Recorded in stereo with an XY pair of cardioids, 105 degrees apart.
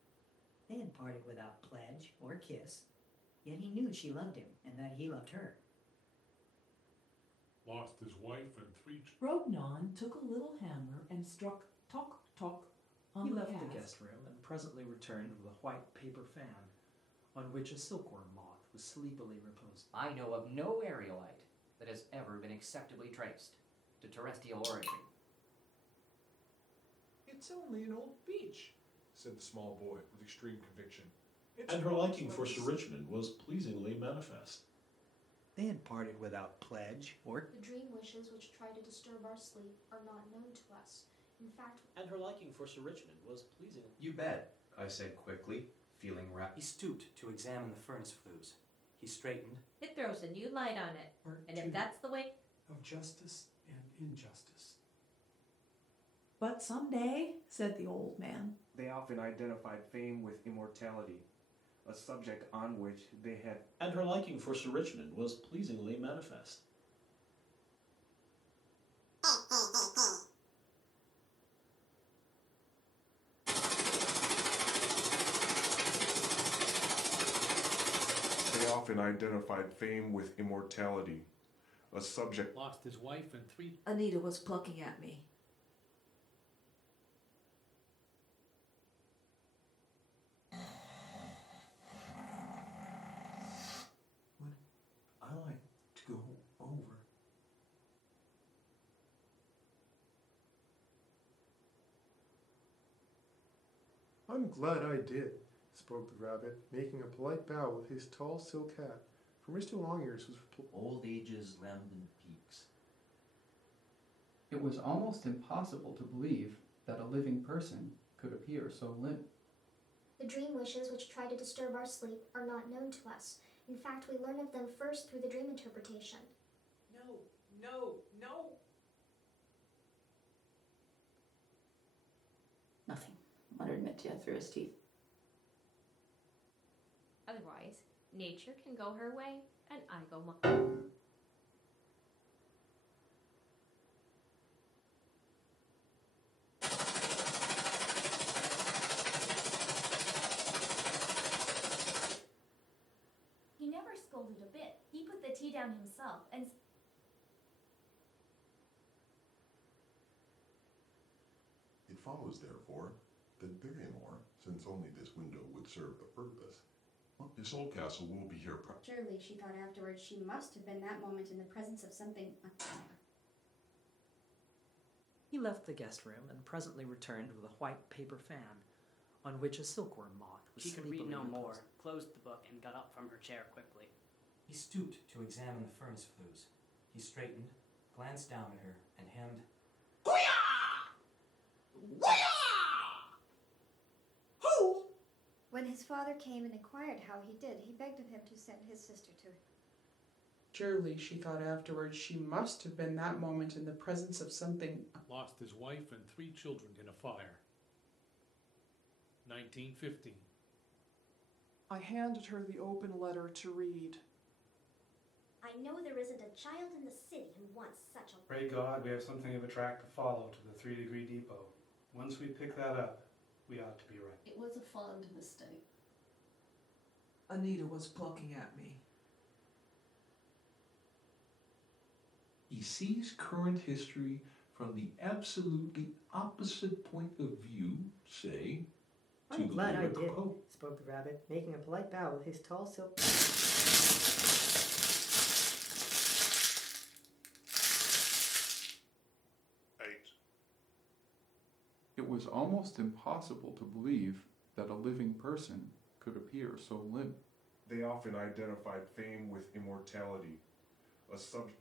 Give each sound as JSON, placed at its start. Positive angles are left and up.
{"t": 0.7, "sound": "a man speaking", "azimuth_deg": 30, "distance_m": 1.1}
{"t": 7.7, "sound": "a man speaking", "azimuth_deg": 5, "distance_m": 1.4}
{"t": 9.2, "sound": "a woman speaking", "azimuth_deg": 45, "distance_m": 0.8}
{"t": 13.2, "sound": "a man speaking", "azimuth_deg": 0, "distance_m": 0.8}
{"t": 19.9, "sound": "a man speaking", "azimuth_deg": -35, "distance_m": 1.0}
{"t": 24.6, "sound": "dripping", "azimuth_deg": 50, "distance_m": 0.7}
{"t": 27.3, "sound": "a man speaking", "azimuth_deg": 0, "distance_m": 1.2}
{"t": 31.7, "sound": "a man speaking", "azimuth_deg": 35, "distance_m": 1.3}
{"t": 35.6, "sound": "a man speaking", "azimuth_deg": -40, "distance_m": 0.5}
{"t": 37.5, "sound": "a woman speaking", "azimuth_deg": 55, "distance_m": 1.6}
{"t": 42.0, "sound": "a man speaking", "azimuth_deg": -40, "distance_m": 0.9}
{"t": 44.0, "sound": "a man speaking", "azimuth_deg": 60, "distance_m": 1.1}
{"t": 46.6, "sound": "a man speaking", "azimuth_deg": -20, "distance_m": 0.9}
{"t": 49.8, "sound": "a woman speaking", "azimuth_deg": 0, "distance_m": 0.8}
{"t": 51.2, "sound": "a man speaking", "azimuth_deg": 55, "distance_m": 1.4}
{"t": 56.4, "sound": "a woman speaking", "azimuth_deg": 20, "distance_m": 0.7}
{"t": 58.7, "sound": "a man speaking", "azimuth_deg": -50, "distance_m": 0.6}
{"t": 63.8, "sound": "a man speaking", "azimuth_deg": -10, "distance_m": 1.3}
{"t": 69.2, "sound": "laughter", "azimuth_deg": -60, "distance_m": 0.7}
{"t": 73.5, "sound": "typing on a keyboard", "azimuth_deg": -5, "distance_m": 1.5}
{"t": 78.5, "sound": "a man speaking", "azimuth_deg": 65, "distance_m": 0.6}
{"t": 82.5, "sound": "a man speaking", "azimuth_deg": -35, "distance_m": 0.7}
{"t": 83.9, "sound": "a woman speaking", "azimuth_deg": 45, "distance_m": 0.7}
{"t": 90.5, "sound": "snoring", "azimuth_deg": 25, "distance_m": 0.6}
{"t": 94.4, "sound": "a man speaking", "azimuth_deg": 60, "distance_m": 1.1}
{"t": 104.3, "sound": "a man speaking", "azimuth_deg": 5, "distance_m": 0.8}
{"t": 110.7, "sound": "a man speaking", "azimuth_deg": 25, "distance_m": 1.5}
{"t": 114.5, "sound": "a man speaking", "azimuth_deg": -50, "distance_m": 1.0}
{"t": 120.2, "sound": "a woman speaking", "azimuth_deg": -5, "distance_m": 1.2}
{"t": 126.9, "sound": "a woman speaking", "azimuth_deg": 60, "distance_m": 1.4}
{"t": 132.9, "sound": "a woman speaking", "azimuth_deg": -65, "distance_m": 0.8}
{"t": 137.3, "sound": "a woman speaking", "azimuth_deg": 5, "distance_m": 0.8}
{"t": 140.4, "sound": "a piano", "azimuth_deg": 15, "distance_m": 1.6}
{"t": 146.6, "sound": "typing on a keyboard", "azimuth_deg": 35, "distance_m": 1.4}
{"t": 153.6, "sound": "a woman speaking", "azimuth_deg": -20, "distance_m": 1.2}
{"t": 161.9, "sound": "a man speaking", "azimuth_deg": -55, "distance_m": 0.9}
{"t": 167.4, "sound": "a man speaking", "azimuth_deg": 55, "distance_m": 0.8}
{"t": 168.8, "sound": "a woman speaking", "azimuth_deg": 25, "distance_m": 1.3}
{"t": 172.6, "sound": "a gunshot", "azimuth_deg": 15, "distance_m": 1.2}
{"t": 175.3, "sound": "a man speaking", "azimuth_deg": -5, "distance_m": 0.6}
{"t": 180.6, "sound": "a man speaking", "azimuth_deg": 40, "distance_m": 0.6}
{"t": 184.5, "sound": "a man speaking", "azimuth_deg": 5, "distance_m": 1.7}
{"t": 190.1, "sound": "a shout", "azimuth_deg": 45, "distance_m": 0.8}
{"t": 195.5, "sound": "a woman speaking", "azimuth_deg": -40, "distance_m": 0.8}
{"t": 200.5, "sound": "a woman speaking", "azimuth_deg": -45, "distance_m": 0.9}
{"t": 205.1, "sound": "a man speaking", "azimuth_deg": 20, "distance_m": 0.6}
{"t": 211.7, "sound": "a woman speaking", "azimuth_deg": -40, "distance_m": 0.6}
{"t": 215.4, "sound": "a woman speaking", "azimuth_deg": 60, "distance_m": 1.0}
{"t": 218.3, "sound": "a man speaking", "azimuth_deg": 65, "distance_m": 1.6}
{"t": 224.2, "sound": "a woman speaking", "azimuth_deg": 65, "distance_m": 1.8}
{"t": 227.3, "sound": "a woman speaking", "azimuth_deg": 25, "distance_m": 1.1}
{"t": 232.5, "sound": "a man speaking", "azimuth_deg": 40, "distance_m": 1.2}
{"t": 239.3, "sound": "a man speaking", "azimuth_deg": -15, "distance_m": 1.0}
{"t": 243.0, "sound": "crumpling", "azimuth_deg": 0, "distance_m": 0.7}
{"t": 249.8, "sound": "a man speaking", "azimuth_deg": 50, "distance_m": 0.6}
{"t": 252.0, "sound": "a man speaking", "azimuth_deg": -65, "distance_m": 0.6}
{"t": 257.7, "sound": "a man speaking", "azimuth_deg": -5, "distance_m": 1.3}